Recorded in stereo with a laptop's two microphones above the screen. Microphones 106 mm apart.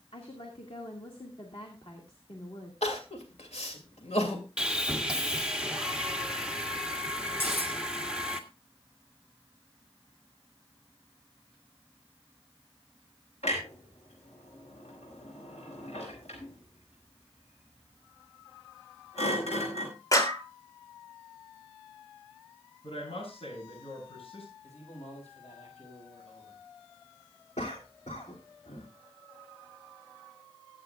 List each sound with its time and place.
0.1 s a woman speaking: 65° left (ahead or behind), 2 m
2.8 s crying: 85° left, 2.5 m
4.6 s sawing: 10° right (ahead or behind), 2.0 m
7.4 s cutlery clinking: 20° left (ahead or behind), 9.5 m
13.4 s a clunk: 90° left, 6 m
20.1 s a clap: 35° left (ahead or behind), 3 m
22.8 s a woman speaking: 65° left (ahead or behind), 7 m
24.6 s a man speaking: 85° left, 6.5 m
27.6 s a cough: 75° left (ahead or behind), 2.5 m